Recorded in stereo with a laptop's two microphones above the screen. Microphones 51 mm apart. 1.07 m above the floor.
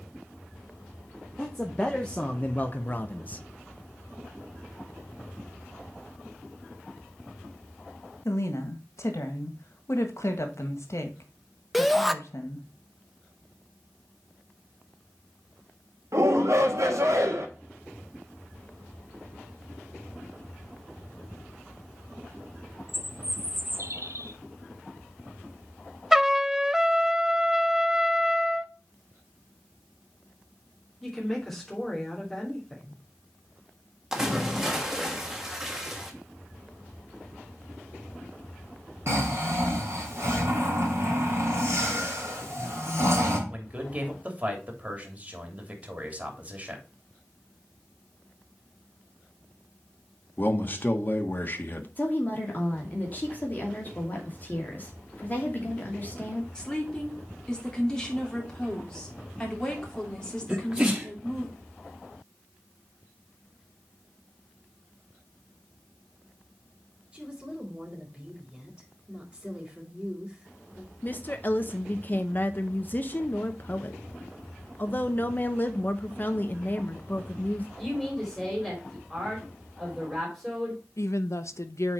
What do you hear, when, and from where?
1.4 s a man speaking: 15° left (ahead or behind), 1.6 m; by 3.5 s 30° left (ahead or behind), 0.8 m
8.2 s a woman speaking: 65° left (ahead or behind), 1.6 m
11.7 s a shout: centre (ahead or behind), 1.0 m
16.1 s a shout: 75° right (ahead or behind), 2 m
22.9 s a bird: 60° right (ahead or behind), 1.0 m
26.1 s a trumpet: 10° right (ahead or behind), 0.5 m
31.0 s a woman speaking: 5° left (ahead or behind), 3 m
34.1 s a splash: 10° right (ahead or behind), 1.3 m
39.1 s snoring: 60° right (ahead or behind), 3.5 m
43.5 s a man speaking: 30° right (ahead or behind), 3 m
50.4 s a man speaking: 40° left (ahead or behind), 1.7 m
52.0 s a woman speaking: 35° left (ahead or behind), 2.5 m
56.5 s a woman speaking: 15° left (ahead or behind), 3 m
60.5 s a sneeze: 15° right (ahead or behind), 1.9 m
67.1 s a woman speaking: 10° right (ahead or behind), 3.5 m
71.0 s a woman speaking: 40° left (ahead or behind), 0.9 m
77.8 s a man speaking: 5° right (ahead or behind), 2.5 m
81.0 s a woman speaking: 70° left (ahead or behind), 0.9 m